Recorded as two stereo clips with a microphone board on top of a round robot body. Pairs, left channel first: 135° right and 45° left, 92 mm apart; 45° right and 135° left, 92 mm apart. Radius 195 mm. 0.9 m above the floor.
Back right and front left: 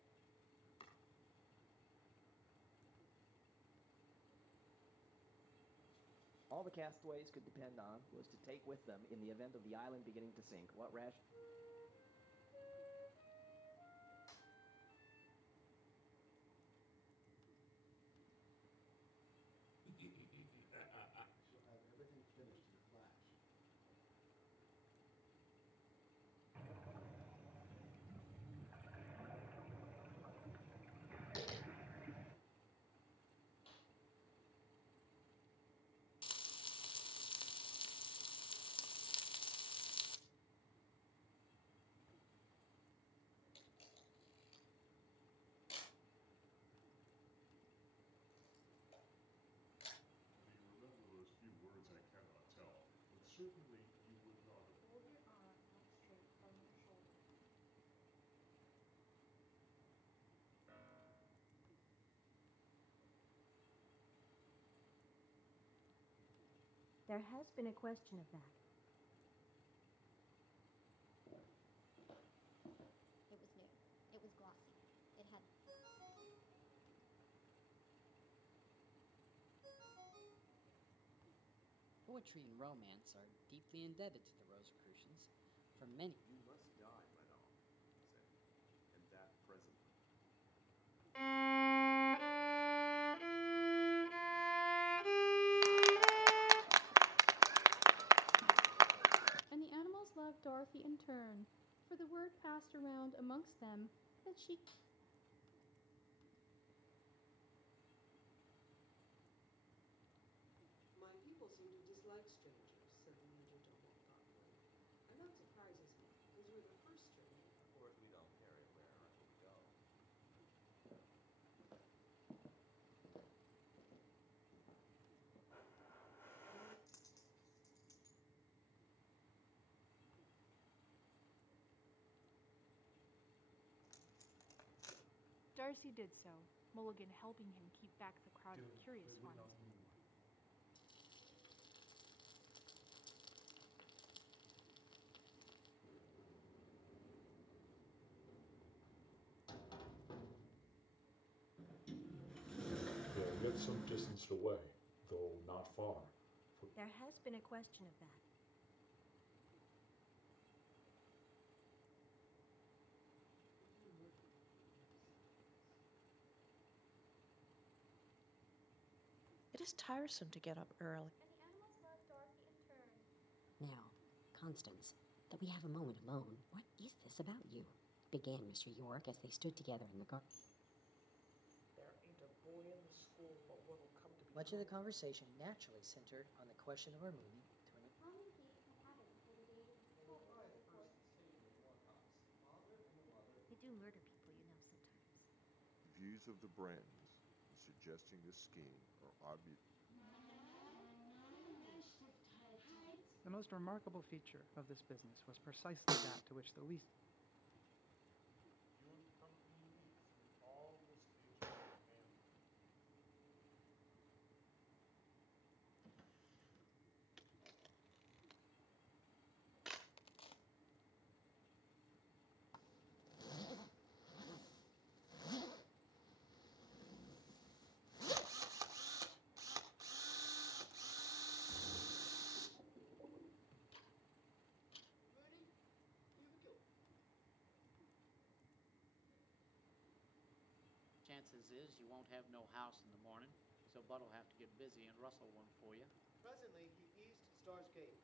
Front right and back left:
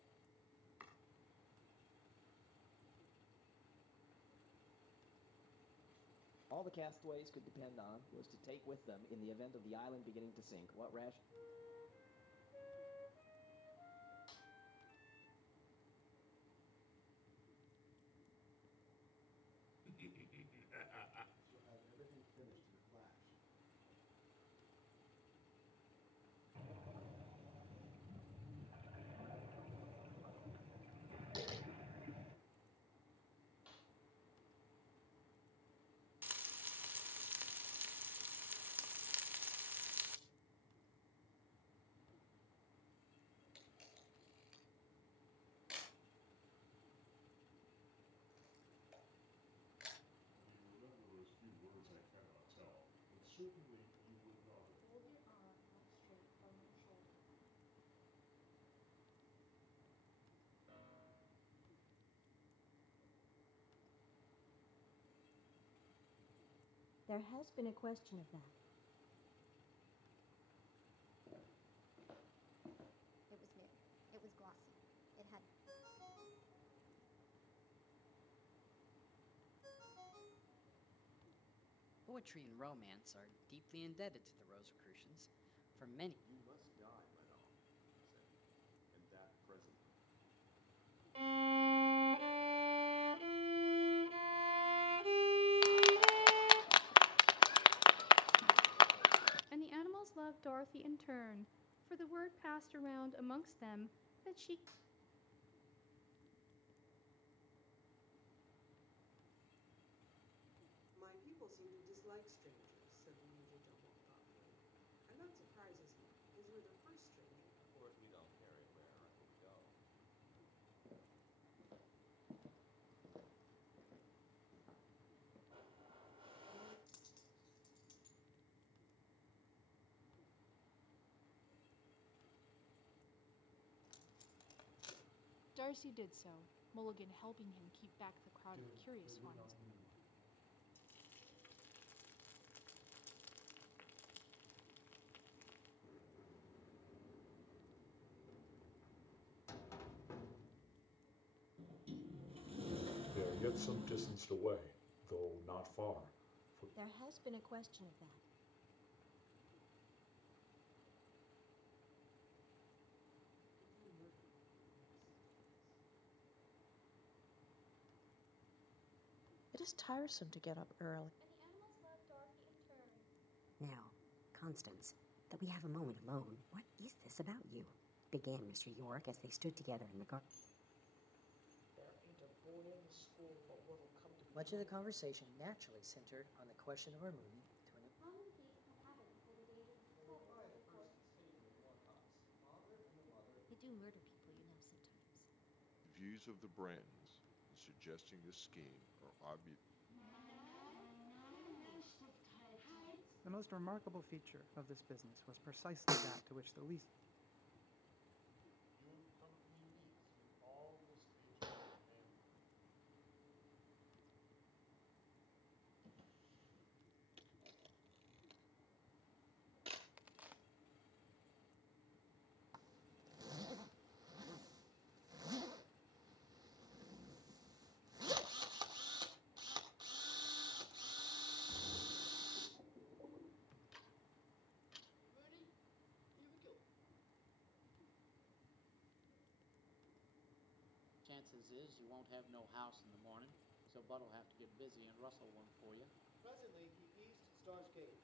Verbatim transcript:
All the castaways could depend on was to take with them in the event of the island beginning to sink. What, Rash? She'll have everything finished in a flash. Words I cannot tell, but certainly you would not have. Hold your arm up straight from your shoulder. There has been a question of that. It was new. It was glossy. It had... Poetry and romance are deeply indebted to the Rosicrucians. For many... You must die, madame, he said, and that presently. And the animals loved Dorothy in turn, for the word passed around amongst them that she... My people seem to dislike strangers, said the major domo thoughtfully. And that surprises me, because you're the first stranger. Of course, we don't carry where or who we go. Darcy did so, Mulligan helping him keep back the crowd of curious ones. They are yet some distance away, though not far. For there has been a question of that. It is tiresome to get up early. And the animals loved Dorothy in turn. Now, Constance, that we have a moment alone, what is this about you? Began Mister York as they stood together in the garden. There ain't a boy in the school but what'll come to... Much of the conversation naturally centered on the question of our movie to an... Mom and Pete had happened for the danger of the school over the course. They do murder people, you know, sometimes. Views of the Brantons in suggesting this scheme are obvious. The most remarkable feature of this business was precisely that to which the least... You've come unique through all the stages of family. Chances is you won't have no house in the morning, so Bud'll have to get busy and rustle one for you. Presently, he eased Star's gait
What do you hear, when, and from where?
0.8 s chopping: 150° right, 5 m
6.5 s a man speaking: 30° right, 1.0 m
11.3 s a flute: 120° right, 8.5 m
14.3 s a snare drum: 80° right, 4 m
19.9 s laughter: 120° right, 4 m
21.3 s a man speaking: 170° right, 10 m
26.6 s breathing: 120° left, 1.6 m
31.4 s tapping: 175° left, 10 m
33.7 s a snare drum: 145° right, 6.5 m
36.2 s frying: 155° right, 1.4 m
43.5 s a camera shutter: 145° right, 9 m
50.4 s a man speaking: 160° left, 6.5 m
54.8 s a woman speaking: 70° right, 4.5 m
60.7 s a piano: 115° left, 4 m
67.1 s a woman speaking: 65° right, 0.9 m
71.3 s footsteps: 145° right, 7 m; by 72.9 s 155° right, 7.5 m
73.3 s a woman speaking: 170° right, 1.4 m
75.7 s a ringtone: 85° left, 4 m
82.0 s a man speaking: 40° left, 1.0 m
86.2 s a man speaking: 170° left, 3 m
91.2 s a violin: 140° left, 0.7 m
95.6 s a clap: 10° right, 0.6 m
99.5 s a woman speaking: 130° right, 0.9 m
104.7 s a snare drum: 165° right, 2 m
111.0 s a woman speaking: 170° right, 4 m
117.6 s a man speaking: 85° right, 4 m
120.8 s footsteps: 110° left, 3.5 m; by 125.4 s 130° right, 4.5 m
125.5 s a blender: 155° left, 3.5 m
126.9 s a dropped coin: 85° right, 3 m
133.8 s tape being pulled: 85° right, 4 m
135.6 s a woman speaking: 65° right, 0.6 m
138.5 s a man speaking: 140° left, 6 m
140.8 s frying: 110° right, 1.7 m
145.8 s a sliding door: 105° right, 3 m
151.6 s a sliding door: 140° left, 2.5 m
153.1 s a man speaking: 100° right, 4.5 m
156.8 s a woman speaking: 155° left, 1.3 m
163.6 s a woman speaking: 170° right, 4 m
169.5 s a woman speaking: 50° right, 0.9 m
171.2 s a woman speaking: 110° left, 5 m
173.6 s a woman speaking: 170° right, 0.8 m
180.3 s dishes clattering: 145° right, 9 m
181.8 s a woman speaking: 115° left, 4.5 m
184.3 s a man speaking: 85° left, 1.3 m
188.0 s a woman speaking: straight behind, 3.5 m
190.0 s a man speaking: 100° right, 6 m
193.5 s a woman speaking: 65° right, 1.6 m
195.8 s a man speaking: 50° left, 0.9 m
199.7 s a cupboard door: 125° right, 10 m
203.2 s a man speaking: 165° left, 0.8 m
205.9 s a snare drum: 85° left, 0.5 m
208.8 s a man speaking: 105° left, 6 m
211.4 s a gunshot: 105° left, 2.5 m
215.8 s a drawer: 125° left, 3.5 m
217.2 s a camera shutter: 130° left, 0.5 m
220.0 s a crack: 150° right, 1.0 m
222.5 s a zipper: straight behind, 1.2 m
228.0 s a drill: 95° left, 2.5 m
231.5 s a splash: 90° left, 5.5 m
233.5 s ticking: 140° right, 3.5 m
235.0 s a child speaking: 85° right, 3.5 m
241.1 s a man speaking: 120° left, 1.7 m
246.2 s a man speaking: 130° left, 4.5 m